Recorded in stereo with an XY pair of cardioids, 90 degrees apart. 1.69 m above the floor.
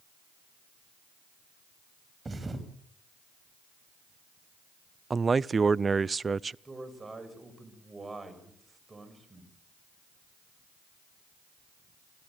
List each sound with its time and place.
2.2 s a thud: 25° right, 4 m
5.1 s a man speaking: 35° right, 0.5 m
6.7 s a man speaking: 25° right, 7 m